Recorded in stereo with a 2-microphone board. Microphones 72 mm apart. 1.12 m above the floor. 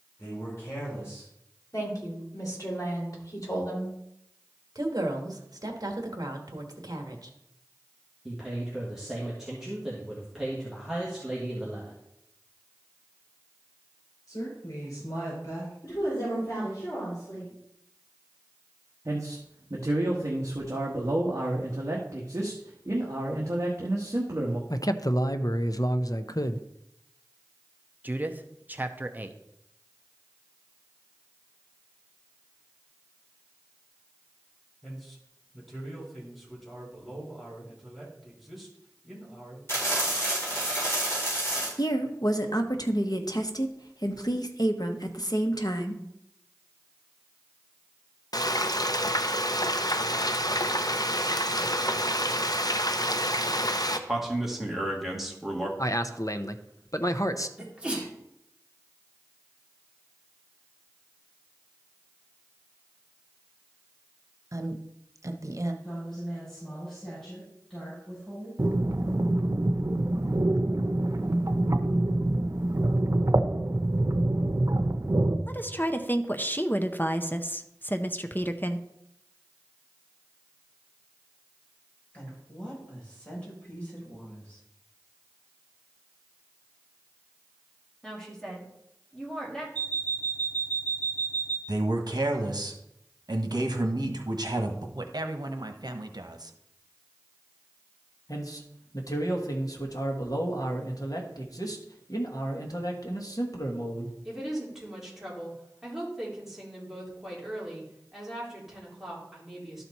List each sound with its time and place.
0.2 s a man speaking: 35° left (ahead or behind), 3.5 m
1.7 s a woman speaking: 50° left (ahead or behind), 3.5 m
4.8 s a woman speaking: 60° right (ahead or behind), 1.5 m
8.2 s a man speaking: 5° right (ahead or behind), 1.7 m
14.3 s a woman speaking: 55° left (ahead or behind), 5 m
15.8 s a woman speaking: 45° left (ahead or behind), 4 m
19.1 s a man speaking: 45° right (ahead or behind), 1.2 m
24.7 s a man speaking: 60° left (ahead or behind), 0.6 m
28.0 s a man speaking: 25° right (ahead or behind), 0.6 m
34.8 s a man speaking: centre (ahead or behind), 4 m
39.7 s frying: 35° left (ahead or behind), 4 m
41.8 s a woman speaking: 65° left (ahead or behind), 0.9 m
48.3 s frying: 60° left (ahead or behind), 0.6 m
54.1 s a man speaking: 5° right (ahead or behind), 1.8 m
55.8 s a man speaking: 50° left (ahead or behind), 0.6 m
57.6 s a sneeze: 15° right (ahead or behind), 2 m
64.5 s a woman speaking: 50° right (ahead or behind), 0.7 m
65.8 s a woman speaking: 10° left (ahead or behind), 5 m
68.6 s breathing: 50° right (ahead or behind), 0.6 m
75.5 s a woman speaking: 30° left (ahead or behind), 0.5 m
82.1 s a woman speaking: 25° left (ahead or behind), 5 m
88.0 s a woman speaking: 10° left (ahead or behind), 2.5 m
89.8 s an alarm clock: 65° right (ahead or behind), 1.4 m
91.7 s a man speaking: 65° right (ahead or behind), 1.4 m
95.0 s a woman speaking: 65° right (ahead or behind), 0.9 m
98.3 s a man speaking: 60° left (ahead or behind), 1.4 m
104.2 s a woman speaking: 5° right (ahead or behind), 3.5 m